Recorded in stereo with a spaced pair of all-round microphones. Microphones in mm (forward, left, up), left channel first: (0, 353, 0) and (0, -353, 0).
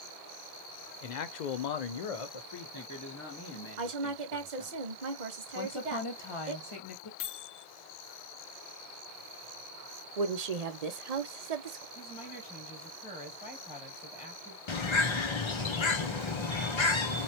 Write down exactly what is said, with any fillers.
In actual modern Europe, a freethinker does not mean a man. I shall not get back so soon. My horse is tired to death. Once upon a time, Saint Nicholas... Wouldn't she have this house? Said the squire. These minor changes occur as byproducts of active...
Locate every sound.
1.0 s a man speaking: 75° left (ahead or behind), 0.7 m; by 4.8 s 5° left (ahead or behind), 1.8 m
3.8 s a woman speaking: 80° right, 1.0 m
5.5 s a woman speaking: 45° left (ahead or behind), 1.1 m
7.2 s a microwave: 80° left, 0.5 m
10.2 s a woman speaking: 60° right (ahead or behind), 0.7 m
11.9 s a woman speaking: 10° left (ahead or behind), 1.6 m
14.7 s a bird: 45° left (ahead or behind), 0.7 m